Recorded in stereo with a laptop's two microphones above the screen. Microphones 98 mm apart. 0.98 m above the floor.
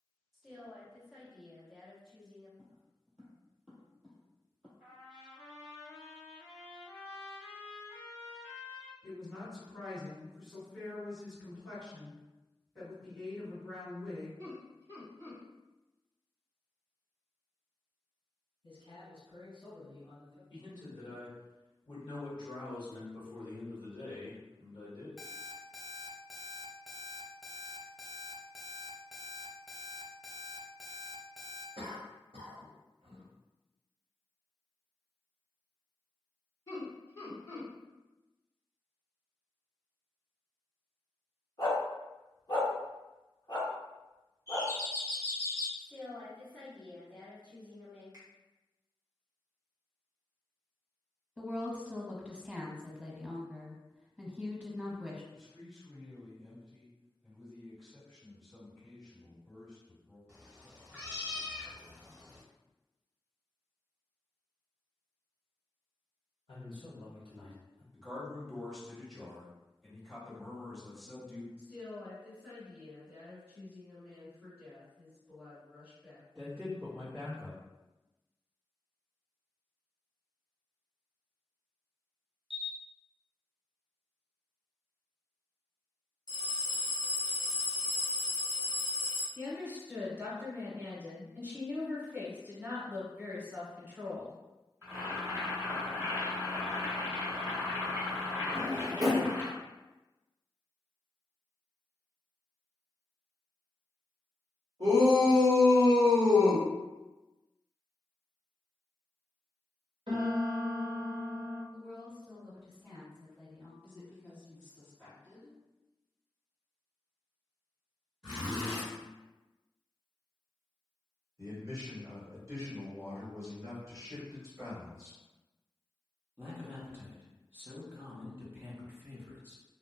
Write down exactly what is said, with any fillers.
Still at this idea, that of choosing a It was not surprising, for so fair was his complexion, that with the aid of a brown wig, his cat was purring soberly on the He hinted that I would know what drowse meant before the end of the day, and I did. Still, at this idea, that of choosing a make. The world still looked askance at Lady Ongar, and Hugh did not wish. The streets were nearly empty, and with the exception of some occasional burst of broken. I've been so lonely tonight. The guardroom door stood ajar, and he caught the murmurs of subdued. Still, at this idea, that of choosing a man for death, his blood rushed back. That did put my back up. He understood Doctor Van Anden, and she knew her face did not look very self-controlled. Ooh! The world still looked askance at Lady Ongar. Is it because he suspected? The admission of additional water was enough to shift its balance. Lack of appetite, so common to pampered favorites.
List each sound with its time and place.
0.3 s a woman speaking: centre (ahead or behind), 0.7 m
2.6 s footsteps: centre (ahead or behind), 1.1 m; by 4.7 s 5° left (ahead or behind), 1.3 m
4.8 s a trumpet: 5° right (ahead or behind), 1.5 m
9.0 s a woman speaking: 10° left (ahead or behind), 1.5 m
14.4 s laughter: 35° right (ahead or behind), 1.0 m
18.6 s a man speaking: 55° left (ahead or behind), 1.2 m
20.5 s a man speaking: 50° left (ahead or behind), 1.0 m
25.2 s an alarm clock: centre (ahead or behind), 0.6 m
31.8 s a cough: 75° right (ahead or behind), 0.7 m
36.7 s laughter: 35° left (ahead or behind), 1.0 m
41.6 s a dog barking: 40° left (ahead or behind), 0.7 m
44.5 s a doorbell: 30° right (ahead or behind), 1.6 m
45.8 s a woman speaking: 15° left (ahead or behind), 1.4 m
48.1 s a finger snap: 40° right (ahead or behind), 1.0 m
51.4 s a woman speaking: 10° right (ahead or behind), 0.7 m
55.3 s a man speaking: 5° left (ahead or behind), 1.3 m
60.3 s a cat meowing: 10° right (ahead or behind), 0.8 m
66.5 s a man speaking: 60° left (ahead or behind), 1.1 m
67.9 s a man speaking: centre (ahead or behind), 0.6 m
71.6 s a woman speaking: 15° right (ahead or behind), 1.2 m
76.3 s a man speaking: 5° left (ahead or behind), 0.8 m
82.5 s a camera shutter: 65° left (ahead or behind), 0.6 m
86.3 s a bell: 45° left (ahead or behind), 0.7 m
89.3 s a woman speaking: 20° right (ahead or behind), 0.8 m
94.8 s boiling: 25° right (ahead or behind), 0.8 m
98.5 s a drawer: 40° right (ahead or behind), 0.8 m
104.8 s a shout: 40° right (ahead or behind), 0.9 m
110.1 s a piano: 55° right (ahead or behind), 0.9 m
111.7 s a woman speaking: 5° left (ahead or behind), 1.6 m
113.8 s a woman speaking: 20° left (ahead or behind), 1.4 m
118.2 s a zipper: 5° right (ahead or behind), 1.6 m
121.4 s a man speaking: 35° right (ahead or behind), 1.1 m
126.4 s a man speaking: 20° right (ahead or behind), 0.6 m